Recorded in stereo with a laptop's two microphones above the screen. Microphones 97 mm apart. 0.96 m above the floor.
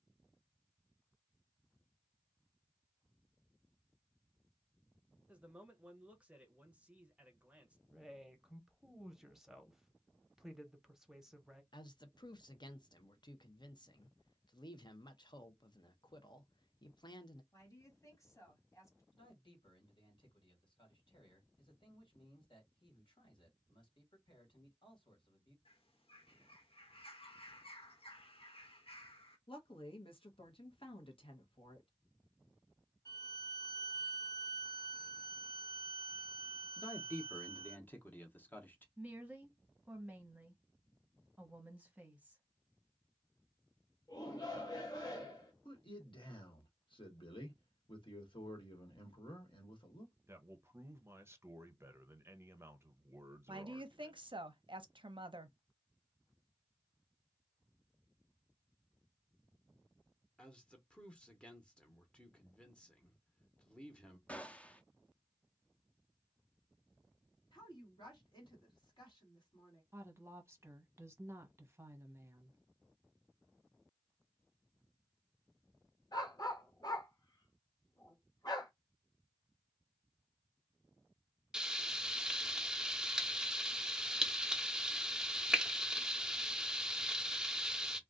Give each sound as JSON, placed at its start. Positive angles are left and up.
{"t": 5.3, "sound": "a man speaking", "side_deg": -15, "distance_m": 0.7}
{"t": 7.9, "sound": "a woman speaking", "side_deg": -5, "distance_m": 0.9}
{"t": 11.7, "sound": "a man speaking", "side_deg": 50, "distance_m": 0.6}
{"t": 17.5, "sound": "a woman speaking", "side_deg": 30, "distance_m": 1.4}
{"t": 19.1, "sound": "a man speaking", "side_deg": 55, "distance_m": 1.7}
{"t": 25.6, "sound": "a bird", "side_deg": 70, "distance_m": 0.8}
{"t": 29.5, "sound": "a woman speaking", "side_deg": 65, "distance_m": 0.9}
{"t": 33.0, "sound": "a violin", "side_deg": 40, "distance_m": 1.4}
{"t": 36.8, "sound": "a man speaking", "side_deg": 20, "distance_m": 0.9}
{"t": 39.0, "sound": "a woman speaking", "side_deg": -15, "distance_m": 0.9}
{"t": 44.1, "sound": "a shout", "side_deg": 40, "distance_m": 0.6}
{"t": 45.6, "sound": "a man speaking", "side_deg": 55, "distance_m": 1.3}
{"t": 50.3, "sound": "a man speaking", "side_deg": -25, "distance_m": 0.6}
{"t": 53.5, "sound": "a woman speaking", "side_deg": -55, "distance_m": 0.6}
{"t": 60.4, "sound": "a man speaking", "side_deg": 10, "distance_m": 1.0}
{"t": 64.3, "sound": "a gunshot", "side_deg": 15, "distance_m": 0.5}
{"t": 67.5, "sound": "a woman speaking", "side_deg": 50, "distance_m": 1.6}
{"t": 69.9, "sound": "a woman speaking", "side_deg": -25, "distance_m": 0.7}
{"t": 76.1, "sound": "a dog barking", "side_deg": 45, "distance_m": 1.0}
{"t": 81.5, "sound": "frying", "side_deg": -5, "distance_m": 0.7}